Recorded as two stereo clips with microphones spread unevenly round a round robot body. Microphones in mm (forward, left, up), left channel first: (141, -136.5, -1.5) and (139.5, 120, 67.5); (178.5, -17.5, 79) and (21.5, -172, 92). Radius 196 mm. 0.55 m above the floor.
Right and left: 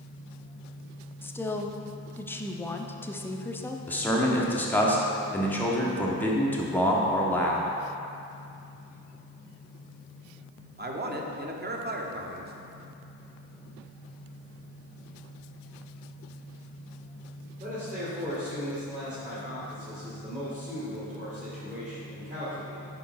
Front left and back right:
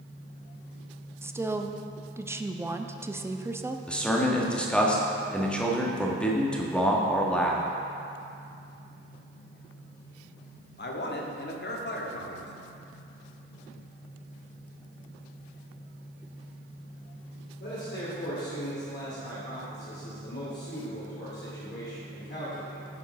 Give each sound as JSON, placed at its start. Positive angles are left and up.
{"t": 1.2, "sound": "a woman speaking", "azimuth_deg": -60, "distance_m": 0.6}
{"t": 3.9, "sound": "a man speaking", "azimuth_deg": -35, "distance_m": 1.5}
{"t": 10.8, "sound": "a man speaking", "azimuth_deg": 35, "distance_m": 1.2}
{"t": 17.6, "sound": "a man speaking", "azimuth_deg": 25, "distance_m": 2.5}